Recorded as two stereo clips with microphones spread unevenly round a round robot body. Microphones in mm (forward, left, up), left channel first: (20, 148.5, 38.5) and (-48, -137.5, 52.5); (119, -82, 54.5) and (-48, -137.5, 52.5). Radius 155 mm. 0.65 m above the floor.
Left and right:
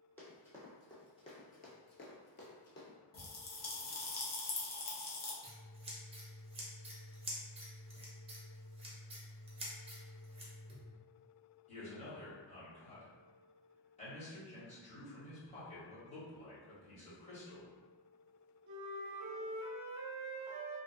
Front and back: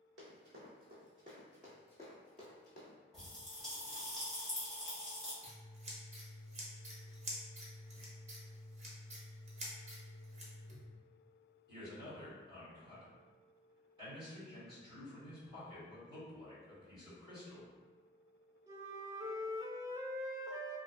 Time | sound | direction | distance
0.2 | running footsteps | 160° left | 1.2 m
3.1 | a pop | 105° left | 0.8 m
5.4 | scissors | 170° right | 0.9 m
11.7 | a man speaking | 135° left | 1.7 m
18.7 | a flute | 85° right | 0.5 m